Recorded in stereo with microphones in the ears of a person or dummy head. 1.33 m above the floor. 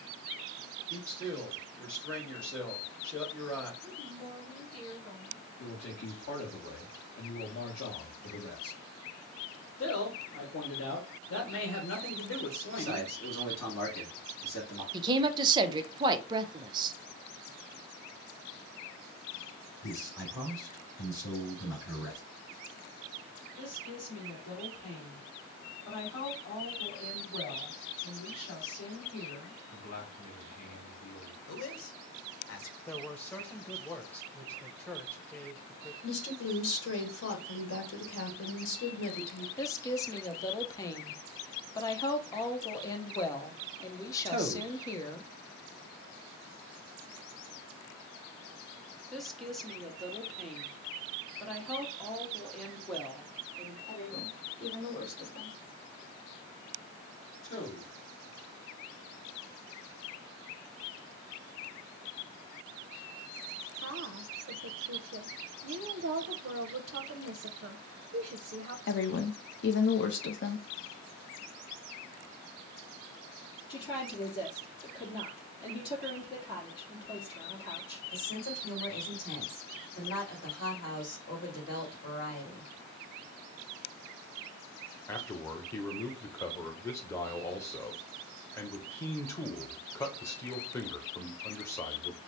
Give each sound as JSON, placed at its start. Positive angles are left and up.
{"t": 0.9, "sound": "a man speaking", "side_deg": 10, "distance_m": 1.3}
{"t": 3.8, "sound": "a woman speaking", "side_deg": 30, "distance_m": 2.0}
{"t": 5.6, "sound": "a man speaking", "side_deg": 55, "distance_m": 1.2}
{"t": 9.8, "sound": "a man speaking", "side_deg": 60, "distance_m": 1.4}
{"t": 12.8, "sound": "a man speaking", "side_deg": 25, "distance_m": 2.5}
{"t": 14.9, "sound": "a woman speaking", "side_deg": -25, "distance_m": 0.6}
{"t": 19.8, "sound": "a man speaking", "side_deg": 50, "distance_m": 3.0}
{"t": 23.6, "sound": "a woman speaking", "side_deg": 35, "distance_m": 2.5}
{"t": 29.7, "sound": "a man speaking", "side_deg": 50, "distance_m": 2.5}
{"t": 31.5, "sound": "a man speaking", "side_deg": 70, "distance_m": 1.3}
{"t": 32.9, "sound": "a man speaking", "side_deg": 10, "distance_m": 0.8}
{"t": 36.0, "sound": "a woman speaking", "side_deg": 65, "distance_m": 1.4}
{"t": 39.6, "sound": "a woman speaking", "side_deg": 20, "distance_m": 0.7}
{"t": 44.2, "sound": "a man speaking", "side_deg": -40, "distance_m": 0.6}
{"t": 49.1, "sound": "a woman speaking", "side_deg": 5, "distance_m": 1.1}
{"t": 53.9, "sound": "a woman speaking", "side_deg": 30, "distance_m": 3.0}
{"t": 57.4, "sound": "a man speaking", "side_deg": 55, "distance_m": 1.5}
{"t": 63.8, "sound": "a woman speaking", "side_deg": -75, "distance_m": 0.7}
{"t": 68.9, "sound": "a woman speaking", "side_deg": 60, "distance_m": 0.6}
{"t": 73.7, "sound": "a woman speaking", "side_deg": 25, "distance_m": 2.5}
{"t": 78.1, "sound": "a woman speaking", "side_deg": 50, "distance_m": 1.9}
{"t": 85.1, "sound": "a man speaking", "side_deg": 15, "distance_m": 0.8}